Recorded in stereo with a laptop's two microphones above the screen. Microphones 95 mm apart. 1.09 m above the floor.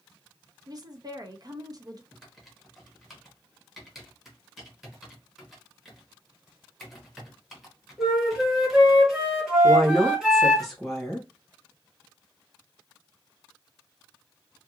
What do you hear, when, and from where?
0.7 s a woman speaking: 45° right (ahead or behind), 0.7 m
2.1 s typing on a keyboard: centre (ahead or behind), 0.9 m
8.0 s a flute: 5° right (ahead or behind), 1.5 m
9.6 s a woman speaking: 5° left (ahead or behind), 1.0 m